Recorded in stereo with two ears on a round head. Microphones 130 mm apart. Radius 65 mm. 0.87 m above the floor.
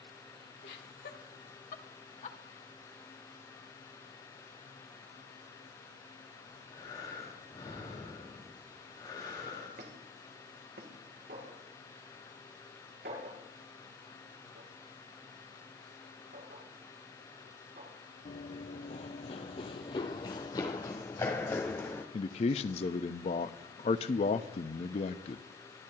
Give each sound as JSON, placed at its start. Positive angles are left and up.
{"t": 0.6, "sound": "laughter", "side_deg": 75, "distance_m": 2.5}
{"t": 6.5, "sound": "breathing", "side_deg": 25, "distance_m": 5.5}
{"t": 9.8, "sound": "a squeak", "side_deg": -75, "distance_m": 3.0}
{"t": 11.3, "sound": "a clink", "side_deg": -75, "distance_m": 8.5}
{"t": 18.2, "sound": "running footsteps", "side_deg": 50, "distance_m": 1.2}
{"t": 22.1, "sound": "a man speaking", "side_deg": 45, "distance_m": 0.8}